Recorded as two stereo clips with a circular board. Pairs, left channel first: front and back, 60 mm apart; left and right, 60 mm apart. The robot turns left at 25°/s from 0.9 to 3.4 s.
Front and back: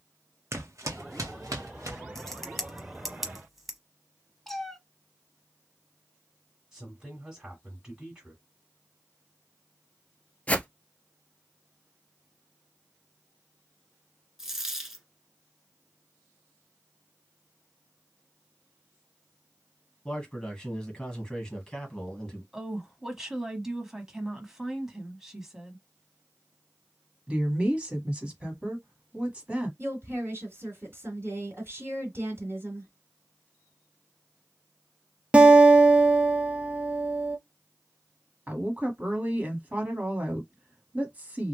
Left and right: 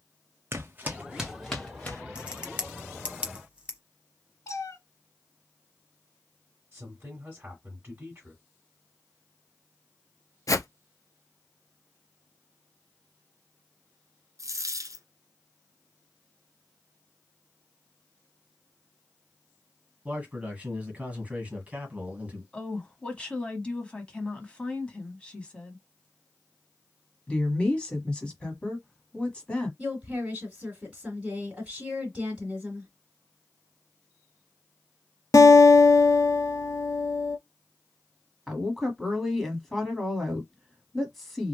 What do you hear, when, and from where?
0.5 s footsteps: 140° right, 0.7 m; by 2.0 s 145° left, 1.2 m
2.1 s a crack: 65° right, 0.8 m; by 3.8 s 100° right, 0.8 m
4.5 s a cat meowing: 85° left, 0.6 m
6.7 s a woman speaking: 105° right, 1.8 m
10.5 s a whoosh: 65° left, 0.5 m
14.4 s a dropped coin: 95° right, 0.8 m
20.1 s a man speaking: 60° right, 1.5 m
22.5 s a woman speaking: 110° left, 1.0 m
27.3 s a woman speaking: 135° left, 1.3 m
29.8 s a woman speaking: 160° right, 2.0 m
35.3 s a guitar: 110° left, 0.6 m
38.5 s a woman speaking: 175° left, 1.3 m